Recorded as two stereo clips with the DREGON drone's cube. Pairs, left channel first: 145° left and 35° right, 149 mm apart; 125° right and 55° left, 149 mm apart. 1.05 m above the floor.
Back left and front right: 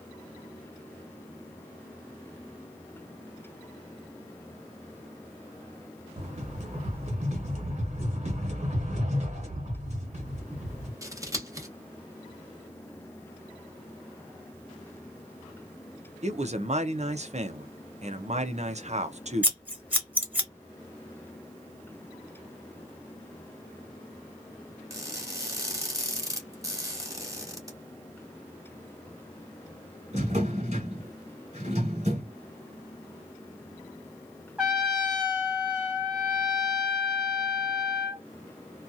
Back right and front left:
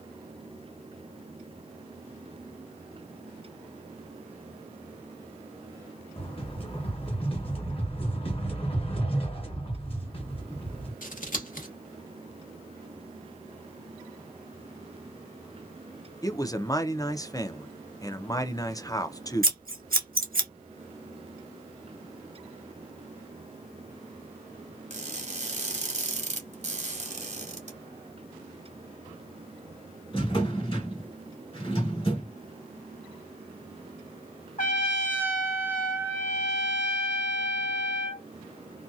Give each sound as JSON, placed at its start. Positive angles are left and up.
{"t": 6.2, "sound": "a rattle", "azimuth_deg": -75, "distance_m": 1.1}
{"t": 11.0, "sound": "scissors", "azimuth_deg": -100, "distance_m": 1.0}
{"t": 16.2, "sound": "a man speaking", "azimuth_deg": -60, "distance_m": 0.6}
{"t": 19.4, "sound": "scissors", "azimuth_deg": 45, "distance_m": 1.0}
{"t": 24.9, "sound": "crushing", "azimuth_deg": 30, "distance_m": 1.0}
{"t": 30.1, "sound": "a drawer", "azimuth_deg": -70, "distance_m": 1.6}
{"t": 34.6, "sound": "a trumpet", "azimuth_deg": -115, "distance_m": 1.5}